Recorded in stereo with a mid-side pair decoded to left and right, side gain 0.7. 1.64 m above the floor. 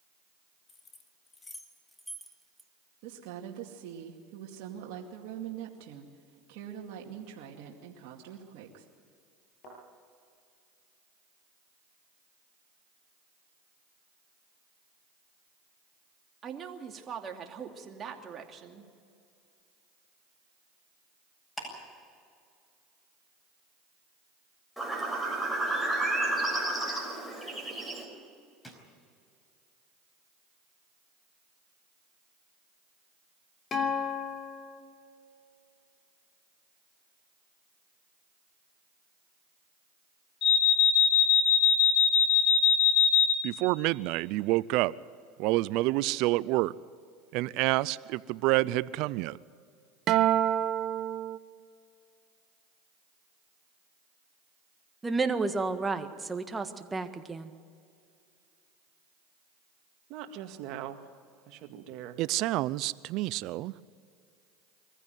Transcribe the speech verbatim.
This god of the sea, who was somewhat like the Roman Neptune, carried a lightning trident and caused earthquakes. I know his father had hopes in that direction. Before midnight, he woke up while his mother was still at work and asked if the bread had come yet. The minnow was all right, so we tossed it back again. Not just now. I shouldn't dare. It sounds to me so.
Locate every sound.
0.7 s keys jangling: 35° left, 2.5 m; by 2.7 s 15° right, 1.6 m
3.0 s a woman speaking: 70° right, 2.5 m
9.6 s a thud: 55° left, 9.5 m
16.4 s a woman speaking: 30° right, 2.5 m
21.6 s ticking: 10° left, 9 m
24.8 s a bird: 5° left, 6 m
28.6 s a drawer: 15° left, 5 m
33.7 s a guitar: 35° left, 3 m
40.4 s an alarm: 50° left, 7 m
43.4 s a man speaking: 65° right, 0.5 m
50.1 s a guitar: 45° right, 1.2 m
55.0 s a woman speaking: 10° right, 1.7 m
60.1 s a woman speaking: 60° right, 2 m
62.2 s a man speaking: 60° right, 0.6 m